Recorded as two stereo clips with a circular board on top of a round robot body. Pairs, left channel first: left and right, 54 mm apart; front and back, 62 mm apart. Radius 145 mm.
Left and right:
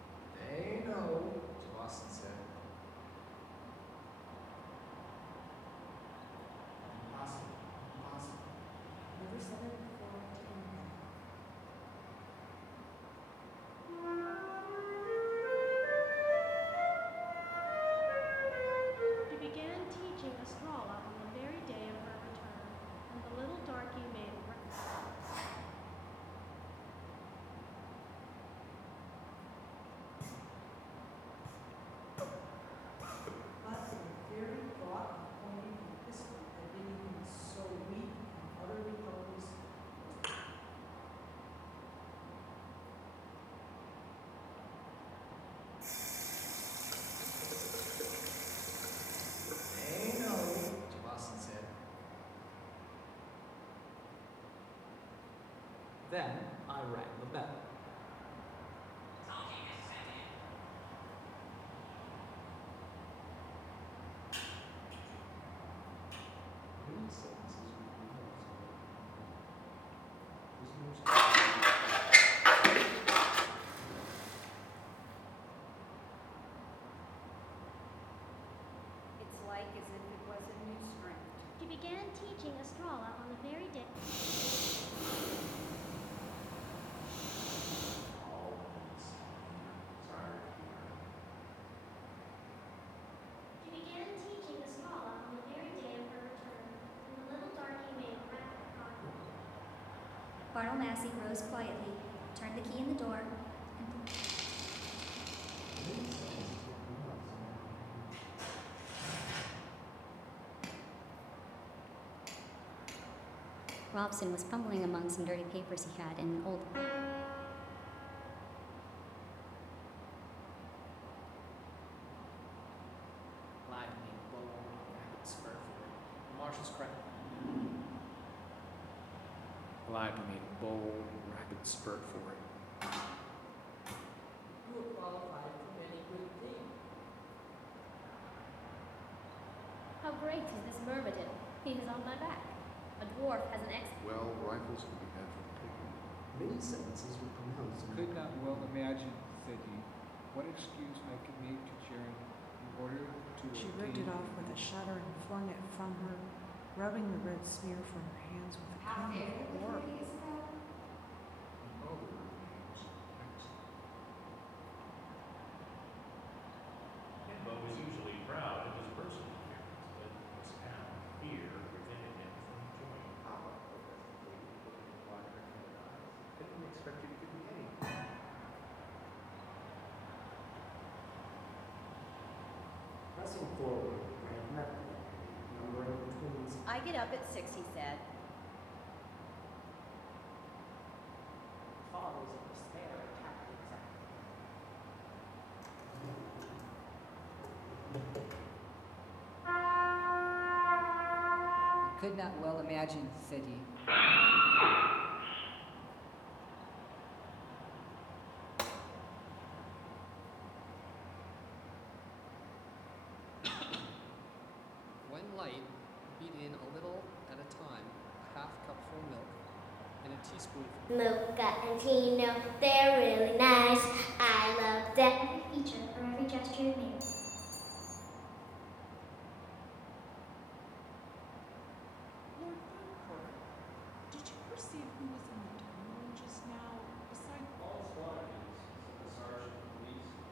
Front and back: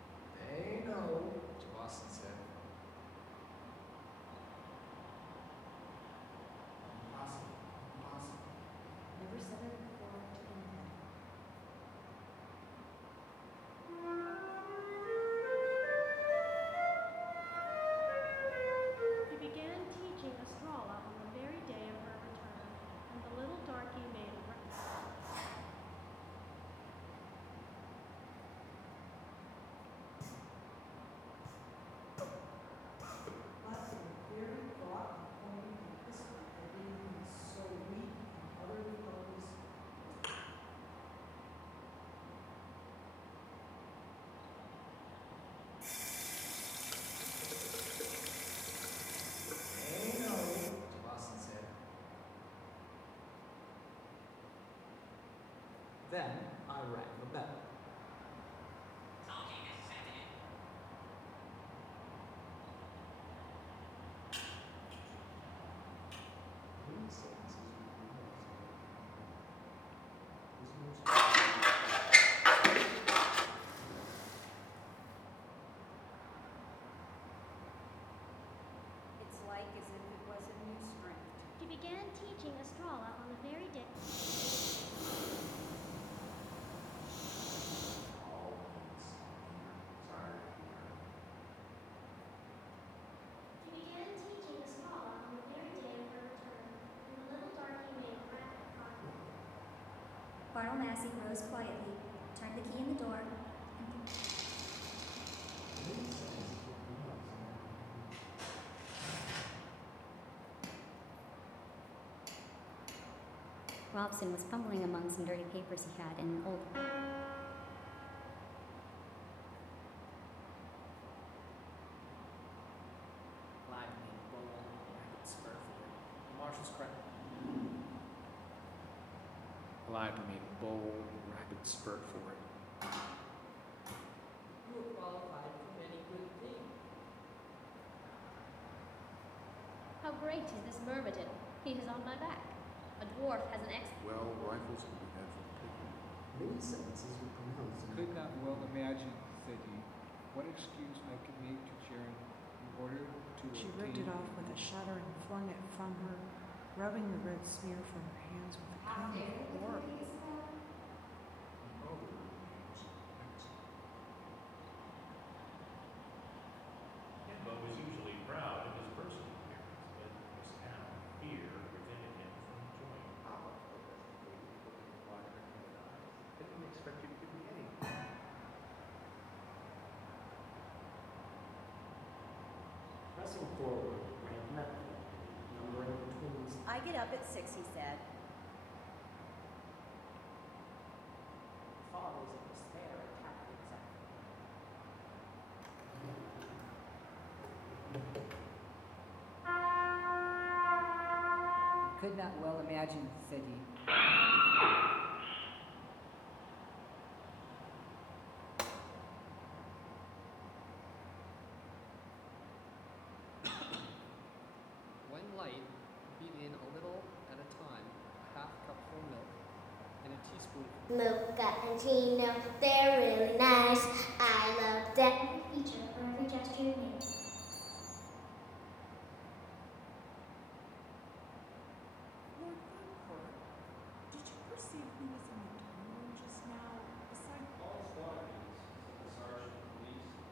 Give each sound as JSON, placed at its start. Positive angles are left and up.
{"t": 0.3, "sound": "a man speaking", "azimuth_deg": 30, "distance_m": 1.9}
{"t": 6.9, "sound": "a man speaking", "azimuth_deg": 60, "distance_m": 3.5}
{"t": 9.1, "sound": "a woman speaking", "azimuth_deg": 105, "distance_m": 2.5}
{"t": 13.8, "sound": "a flute", "azimuth_deg": 90, "distance_m": 4.0}
{"t": 19.3, "sound": "a woman speaking", "azimuth_deg": 145, "distance_m": 1.0}
{"t": 24.6, "sound": "writing", "azimuth_deg": 130, "distance_m": 3.0}
{"t": 30.2, "sound": "a pop", "azimuth_deg": 40, "distance_m": 1.4}
{"t": 33.6, "sound": "a woman speaking", "azimuth_deg": 15, "distance_m": 2.5}
{"t": 40.2, "sound": "a thud", "azimuth_deg": -45, "distance_m": 1.3}
{"t": 45.8, "sound": "a running tap", "azimuth_deg": -90, "distance_m": 0.9}
{"t": 49.7, "sound": "a man speaking", "azimuth_deg": 0, "distance_m": 2.0}
{"t": 56.0, "sound": "a man speaking", "azimuth_deg": -35, "distance_m": 1.6}
{"t": 59.2, "sound": "whispering", "azimuth_deg": 95, "distance_m": 2.5}
{"t": 64.3, "sound": "typing on a keyboard", "azimuth_deg": 85, "distance_m": 5.0}
{"t": 66.8, "sound": "a man speaking", "azimuth_deg": -170, "distance_m": 2.5}
{"t": 71.1, "sound": "scissors", "azimuth_deg": 55, "distance_m": 0.8}
{"t": 73.6, "sound": "a splash", "azimuth_deg": -20, "distance_m": 2.5}
{"t": 79.2, "sound": "a woman speaking", "azimuth_deg": 40, "distance_m": 1.3}
{"t": 81.6, "sound": "a woman speaking", "azimuth_deg": 45, "distance_m": 0.8}
{"t": 84.0, "sound": "breathing", "azimuth_deg": 20, "distance_m": 1.0}
{"t": 88.2, "sound": "a man speaking", "azimuth_deg": 130, "distance_m": 4.5}
{"t": 93.6, "sound": "a woman speaking", "azimuth_deg": 165, "distance_m": 3.0}
{"t": 99.0, "sound": "breathing", "azimuth_deg": -170, "distance_m": 3.0}
{"t": 100.5, "sound": "a woman speaking", "azimuth_deg": -15, "distance_m": 1.5}
{"t": 104.1, "sound": "frying", "azimuth_deg": -175, "distance_m": 2.0}
{"t": 105.8, "sound": "a man speaking", "azimuth_deg": 70, "distance_m": 3.0}
{"t": 108.1, "sound": "crumpling", "azimuth_deg": 80, "distance_m": 5.0}
{"t": 110.6, "sound": "chopping", "azimuth_deg": -170, "distance_m": 0.9}
{"t": 113.9, "sound": "a woman speaking", "azimuth_deg": -20, "distance_m": 0.8}
{"t": 116.7, "sound": "a piano", "azimuth_deg": 55, "distance_m": 2.0}
{"t": 123.7, "sound": "a man speaking", "azimuth_deg": 25, "distance_m": 1.6}
{"t": 127.0, "sound": "a whoosh", "azimuth_deg": 145, "distance_m": 3.5}
{"t": 129.9, "sound": "a man speaking", "azimuth_deg": 130, "distance_m": 0.9}
{"t": 132.8, "sound": "a cupboard door", "azimuth_deg": -170, "distance_m": 3.0}
{"t": 134.6, "sound": "a woman speaking", "azimuth_deg": 55, "distance_m": 2.5}
{"t": 140.0, "sound": "a woman speaking", "azimuth_deg": -115, "distance_m": 1.1}
{"t": 144.0, "sound": "a man speaking", "azimuth_deg": 150, "distance_m": 1.1}
{"t": 146.3, "sound": "a man speaking", "azimuth_deg": -170, "distance_m": 1.9}
{"t": 147.7, "sound": "a man speaking", "azimuth_deg": -130, "distance_m": 1.0}
{"t": 153.5, "sound": "a woman speaking", "azimuth_deg": 130, "distance_m": 0.9}
{"t": 158.8, "sound": "a woman speaking", "azimuth_deg": 170, "distance_m": 4.5}
{"t": 161.6, "sound": "a man speaking", "azimuth_deg": 40, "distance_m": 1.9}
{"t": 167.3, "sound": "a man speaking", "azimuth_deg": 125, "distance_m": 2.0}
{"t": 173.2, "sound": "a man speaking", "azimuth_deg": 65, "distance_m": 1.2}
{"t": 177.8, "sound": "a thud", "azimuth_deg": 65, "distance_m": 3.0}
{"t": 183.2, "sound": "a man speaking", "azimuth_deg": 105, "distance_m": 1.8}
{"t": 186.7, "sound": "a woman speaking", "azimuth_deg": 150, "distance_m": 1.0}
{"t": 191.8, "sound": "a woman speaking", "azimuth_deg": 30, "distance_m": 1.5}
{"t": 195.6, "sound": "a drawer", "azimuth_deg": 110, "distance_m": 0.9}
{"t": 199.4, "sound": "a trumpet", "azimuth_deg": 90, "distance_m": 3.5}
{"t": 201.8, "sound": "a man speaking", "azimuth_deg": -175, "distance_m": 0.9}
{"t": 203.8, "sound": "a scream", "azimuth_deg": 105, "distance_m": 1.9}
{"t": 208.6, "sound": "a gunshot", "azimuth_deg": 125, "distance_m": 1.2}
{"t": 213.4, "sound": "a cough", "azimuth_deg": 160, "distance_m": 1.5}
{"t": 215.0, "sound": "a man speaking", "azimuth_deg": -10, "distance_m": 0.9}
{"t": 220.9, "sound": "singing", "azimuth_deg": -145, "distance_m": 0.8}
{"t": 225.2, "sound": "a woman speaking", "azimuth_deg": 175, "distance_m": 3.0}
{"t": 227.0, "sound": "a clink", "azimuth_deg": -110, "distance_m": 1.1}
{"t": 232.4, "sound": "a woman speaking", "azimuth_deg": -155, "distance_m": 1.0}
{"t": 237.6, "sound": "a man speaking", "azimuth_deg": 95, "distance_m": 2.5}